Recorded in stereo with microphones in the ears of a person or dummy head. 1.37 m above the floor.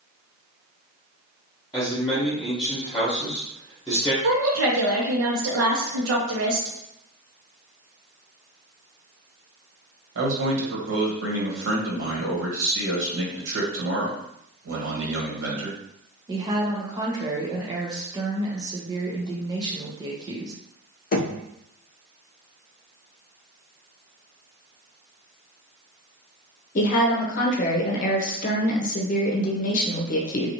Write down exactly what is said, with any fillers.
As in many ancient houses, the stair... I met Regular, he announced at last, and dropped the wrist. I was going to propose bringing a friend of mine over to see us make the trip tomorrow, went on the young inventor. He had, on the contrary, an air of stern and severe indignation with the accused. He had, on the contrary, an air of stern and severe indignation with the accused.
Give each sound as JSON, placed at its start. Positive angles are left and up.
{"t": 1.7, "sound": "a man speaking", "side_deg": 20, "distance_m": 1.0}
{"t": 4.2, "sound": "a woman speaking", "side_deg": -85, "distance_m": 0.8}
{"t": 10.2, "sound": "a man speaking", "side_deg": -70, "distance_m": 1.4}
{"t": 16.3, "sound": "a woman speaking", "side_deg": -20, "distance_m": 0.6}
{"t": 21.1, "sound": "knocking", "side_deg": 50, "distance_m": 0.6}
{"t": 26.8, "sound": "a woman speaking", "side_deg": 45, "distance_m": 0.7}